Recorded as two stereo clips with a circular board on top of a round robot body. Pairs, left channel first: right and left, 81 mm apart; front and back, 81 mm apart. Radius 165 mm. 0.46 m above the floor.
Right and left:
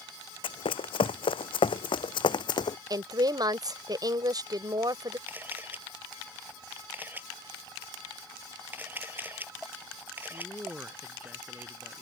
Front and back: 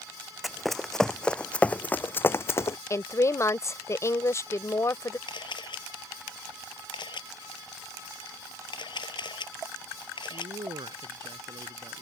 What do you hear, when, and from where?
0.4 s running footsteps: 90° right; by 2.8 s 55° right
2.9 s a woman speaking: 55° left
5.3 s a camera shutter: 20° left
10.3 s a man speaking: 160° left